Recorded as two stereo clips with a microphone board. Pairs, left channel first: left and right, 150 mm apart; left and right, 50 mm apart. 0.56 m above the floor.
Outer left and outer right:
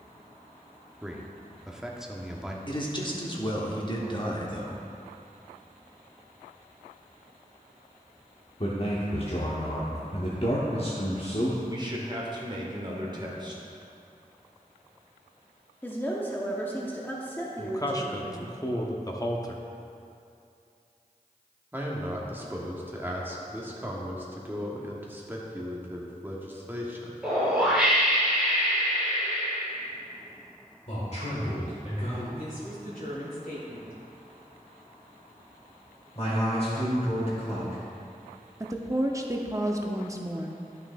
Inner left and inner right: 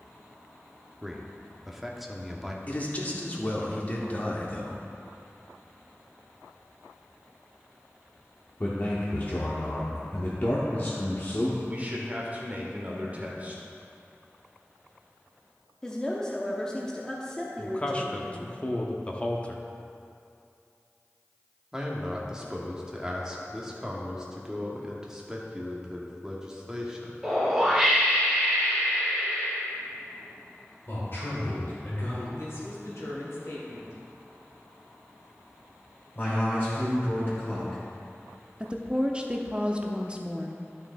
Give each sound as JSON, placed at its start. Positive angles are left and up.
{"t": 1.0, "sound": "a man speaking", "side_deg": -5, "distance_m": 0.8}
{"t": 2.7, "sound": "a man speaking", "side_deg": 30, "distance_m": 1.1}
{"t": 8.6, "sound": "a man speaking", "side_deg": 40, "distance_m": 0.9}
{"t": 11.7, "sound": "a man speaking", "side_deg": -30, "distance_m": 1.6}
{"t": 15.8, "sound": "a woman speaking", "side_deg": 15, "distance_m": 0.9}
{"t": 17.6, "sound": "a man speaking", "side_deg": 25, "distance_m": 0.7}
{"t": 21.7, "sound": "a man speaking", "side_deg": -15, "distance_m": 1.2}
{"t": 27.2, "sound": "a whoosh", "side_deg": -5, "distance_m": 3.0}
{"t": 30.9, "sound": "a man speaking", "side_deg": 45, "distance_m": 2.0}
{"t": 32.4, "sound": "a woman speaking", "side_deg": 70, "distance_m": 2.5}
{"t": 36.1, "sound": "a man speaking", "side_deg": 40, "distance_m": 2.5}
{"t": 38.6, "sound": "a woman speaking", "side_deg": -20, "distance_m": 0.6}